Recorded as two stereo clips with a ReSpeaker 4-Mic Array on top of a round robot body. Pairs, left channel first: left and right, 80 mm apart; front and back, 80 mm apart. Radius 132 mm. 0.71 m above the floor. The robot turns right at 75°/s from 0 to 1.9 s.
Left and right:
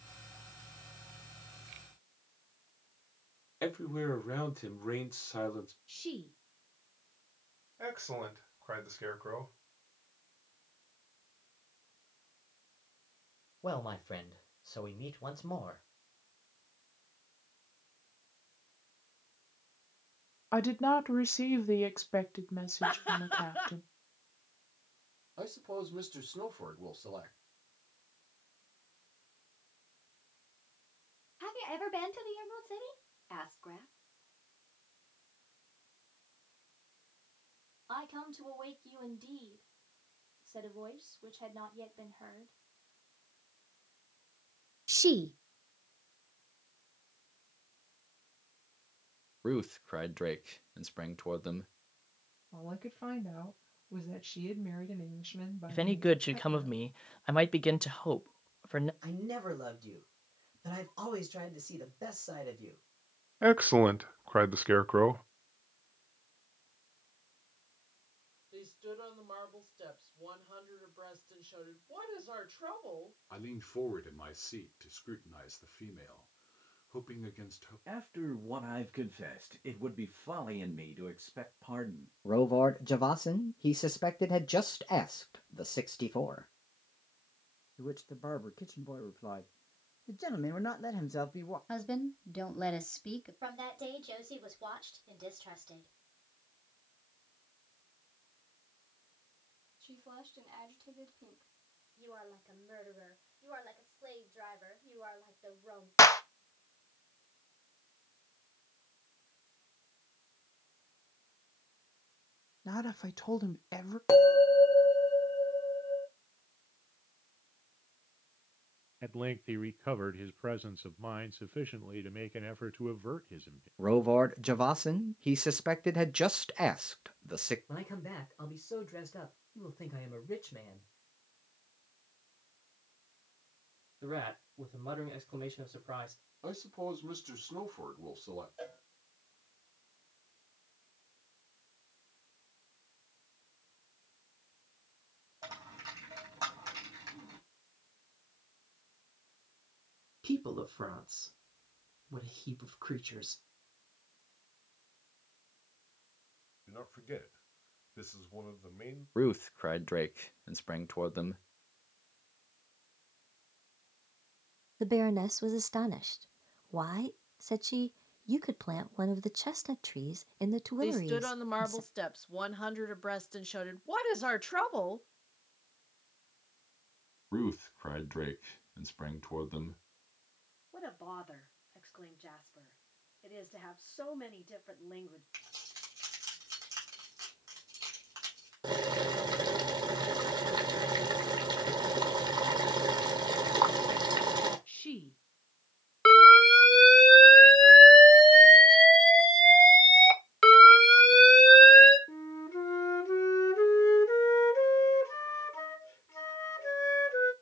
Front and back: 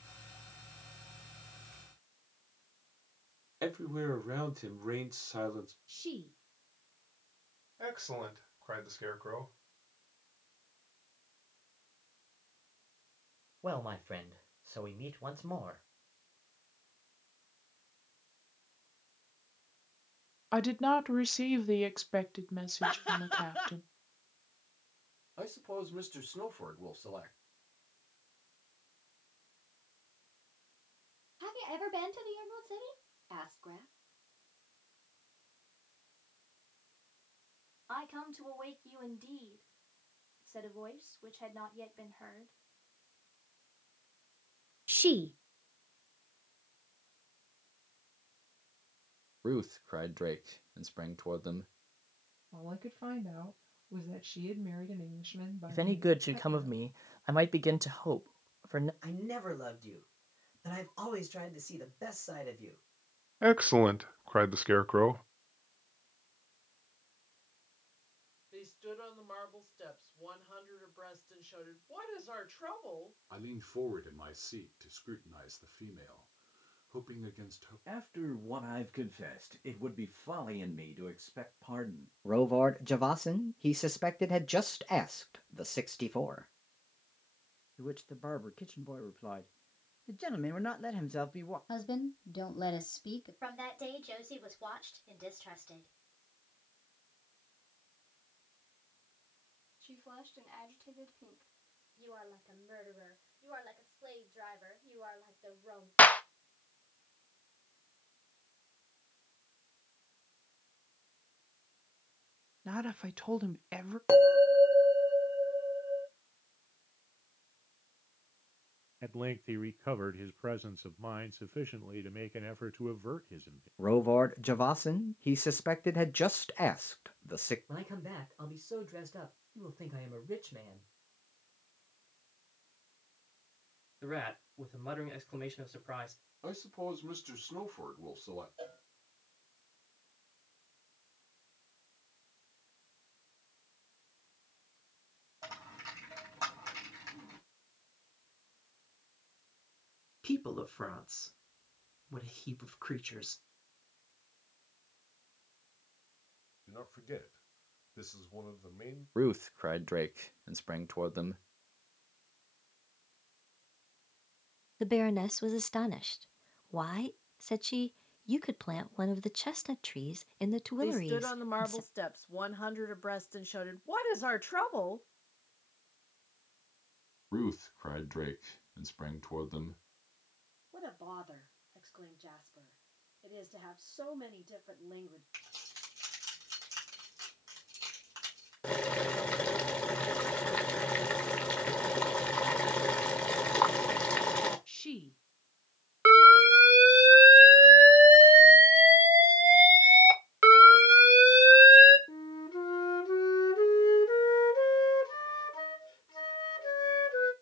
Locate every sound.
3.6 s a man speaking: 145° left, 1.7 m
5.9 s a woman speaking: straight behind, 1.4 m
7.8 s a man speaking: 145° right, 3.5 m
13.6 s a man speaking: 120° left, 1.4 m
20.5 s a woman speaking: 90° left, 1.1 m
22.8 s laughter: 60° left, 1.0 m
25.4 s a man speaking: 120° right, 3.5 m
31.4 s a woman speaking: 155° left, 2 m
37.9 s a woman speaking: 110° right, 3 m
44.9 s a woman speaking: 125° right, 0.6 m
49.4 s a man speaking: 175° right, 0.7 m
52.5 s a woman speaking: straight behind, 1.9 m
55.7 s a man speaking: 165° left, 0.6 m
59.0 s a man speaking: 125° right, 3.5 m
63.4 s a man speaking: 130° right, 0.6 m
68.5 s a woman speaking: 95° right, 2.5 m
73.3 s a man speaking: 140° left, 2.5 m
77.9 s a man speaking: 140° right, 1.4 m
82.2 s a man speaking: 90° left, 0.7 m
87.8 s a man speaking: 75° left, 0.8 m
91.7 s a woman speaking: 20° left, 1.2 m
93.4 s a woman speaking: 110° right, 4.5 m
99.8 s a woman speaking: 115° right, 4.5 m
102.0 s a woman speaking: 145° right, 3.5 m
106.0 s a clap: 65° left, 0.8 m
112.7 s a woman speaking: 105° left, 0.8 m
114.1 s a bell: 130° left, 1.6 m
119.0 s a man speaking: 145° right, 0.5 m
123.8 s a man speaking: 25° right, 0.6 m
127.7 s a man speaking: 135° left, 1.8 m
134.0 s a man speaking: 95° right, 5 m
136.4 s a man speaking: 130° right, 3.5 m
138.6 s a cowbell: 170° right, 0.9 m
145.4 s a dropped coin: 135° right, 4.5 m
150.2 s a woman speaking: 85° right, 2.5 m
156.7 s a man speaking: 35° left, 1.5 m
159.2 s a man speaking: 140° left, 0.6 m
164.8 s a woman speaking: 80° right, 0.7 m
170.8 s a woman speaking: 15° left, 1.0 m
177.3 s a man speaking: 40° left, 1.7 m
180.7 s a woman speaking: 160° left, 2 m
185.3 s keys jangling: 135° right, 3.5 m
188.6 s boiling: 75° right, 1.4 m
194.7 s a woman speaking: 65° left, 0.9 m
196.1 s an alarm: 160° left, 1.9 m
202.1 s a flute: 35° left, 1.0 m